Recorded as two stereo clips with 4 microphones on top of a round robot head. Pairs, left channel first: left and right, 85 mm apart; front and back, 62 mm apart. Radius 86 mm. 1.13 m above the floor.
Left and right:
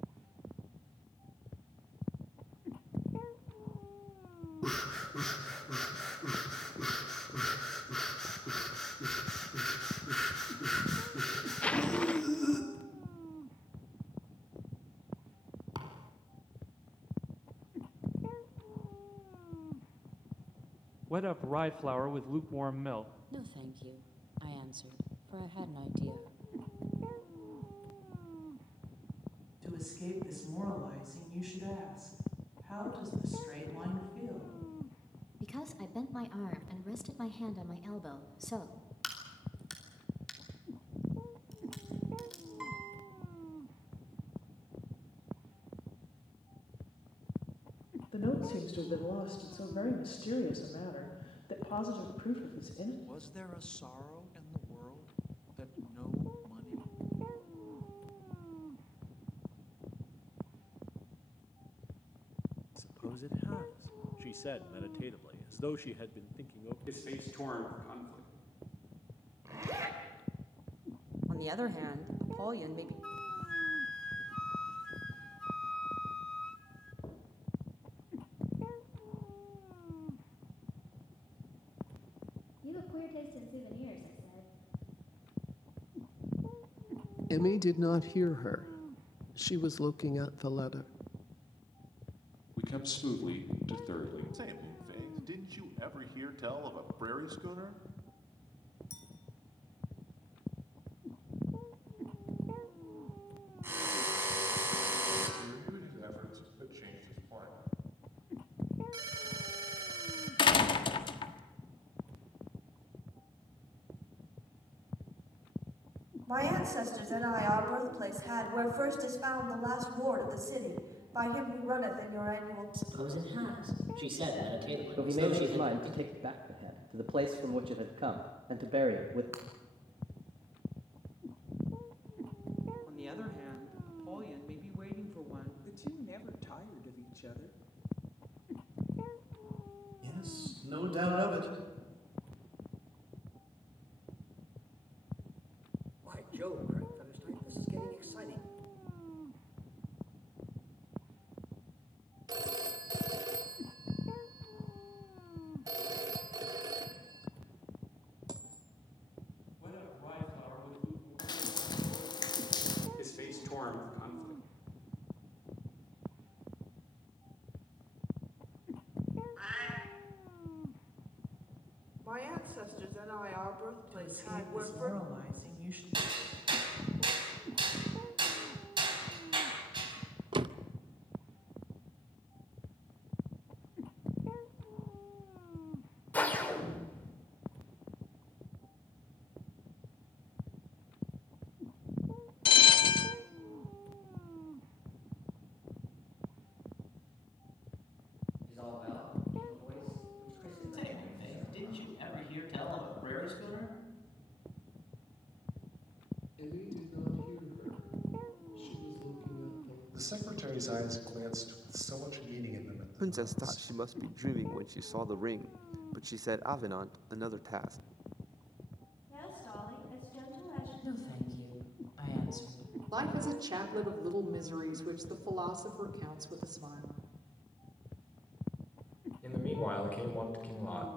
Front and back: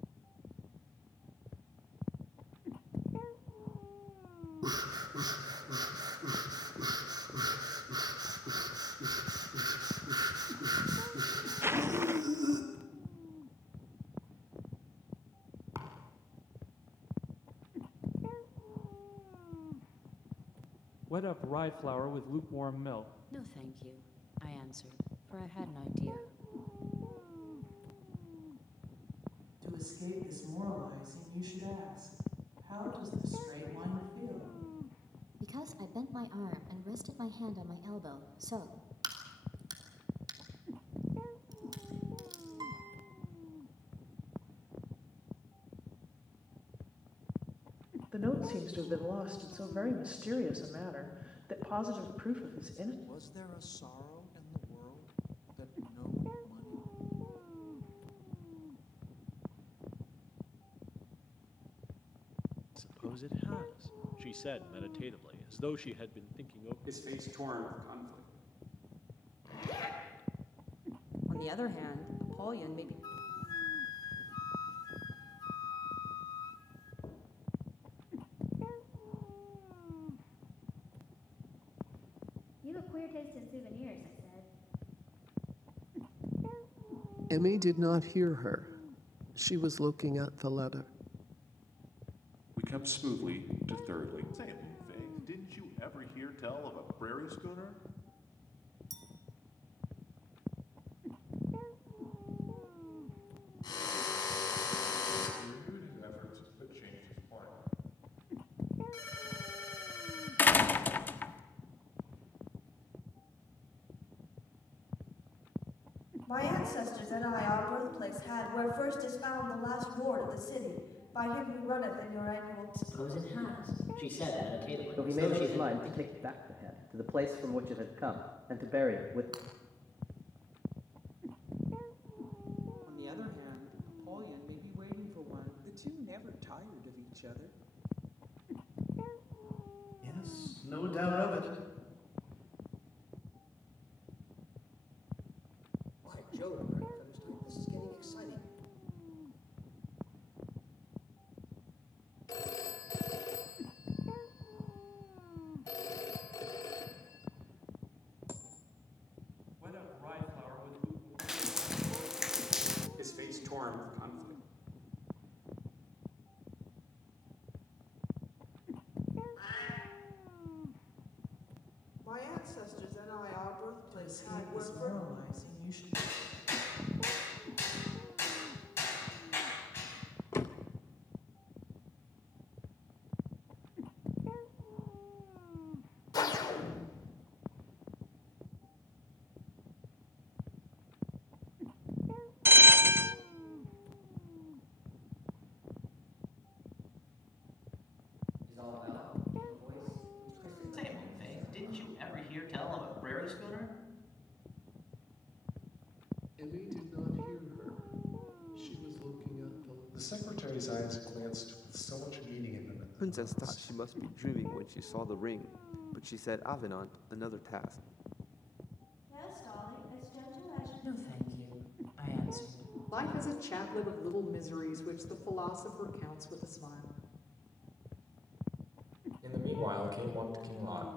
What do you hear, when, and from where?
4.6 s breathing: 175° left, 2.5 m
11.6 s a zipper: 160° left, 0.8 m
15.8 s a thud: 125° right, 1.1 m
21.1 s a man speaking: 10° right, 0.6 m
23.3 s a woman speaking: 80° right, 1.3 m
29.6 s a woman speaking: straight behind, 7 m
35.4 s a woman speaking: 175° left, 1.9 m
39.0 s a crack: 175° left, 3 m
42.6 s a guitar: 170° right, 5.5 m
48.1 s a woman speaking: 110° left, 2.5 m
53.0 s a woman speaking: 10° left, 1.7 m
62.8 s a man speaking: 65° left, 0.7 m
66.9 s a man speaking: 160° left, 3.5 m
69.5 s a zipper: 35° right, 4 m
71.3 s a woman speaking: 40° right, 1.7 m
73.0 s a flute: 10° left, 1.2 m
77.0 s a thud: 30° left, 1.7 m
82.6 s a woman speaking: 65° left, 3 m
87.3 s a woman speaking: 145° left, 0.5 m
92.6 s a man speaking: 135° left, 3 m
94.3 s a man speaking: 50° right, 2.0 m
98.9 s a clink: 155° left, 2.0 m
103.6 s a drill: 30° right, 7.5 m
105.4 s a man speaking: 45° right, 8.5 m
108.9 s a ringtone: 50° right, 9.5 m
110.4 s a door slam: 60° left, 1.5 m
116.3 s a woman speaking: 40° right, 6 m
122.7 s a man speaking: 70° right, 10 m
125.0 s a man speaking: 115° right, 1.5 m
129.3 s breaking glass: 160° right, 1.8 m
132.9 s a woman speaking: 175° right, 2.5 m
135.7 s a woman speaking: 150° left, 2 m
140.0 s a man speaking: 70° right, 8 m
146.1 s a man speaking: 20° right, 3.5 m
152.3 s a phone ringing: 45° right, 1.5 m
158.3 s a dropped coin: 120° right, 0.6 m
159.6 s a man speaking: 120° left, 8 m
161.2 s dripping: 100° left, 1.1 m
163.0 s a man speaking: 150° left, 4.5 m
169.4 s a cat meowing: 10° right, 4.5 m
172.0 s a woman speaking: 20° right, 5 m
173.9 s a woman speaking: 20° right, 7.5 m
175.9 s hammering: 60° right, 5 m
180.3 s a door slam: 60° right, 0.6 m
186.1 s a whoosh: 20° left, 3 m
192.4 s a bell: 125° left, 0.7 m
198.5 s a man speaking: 170° left, 6.5 m
200.7 s a man speaking: 80° left, 10 m
206.4 s a woman speaking: 95° left, 3.5 m
209.9 s a man speaking: 40° right, 5.5 m
213.0 s a man speaking: 40° right, 0.5 m
219.1 s a woman speaking: 35° left, 9.5 m
220.8 s a woman speaking: 45° left, 8 m
222.9 s a woman speaking: 50° right, 4 m
229.2 s a man speaking: 165° left, 5.5 m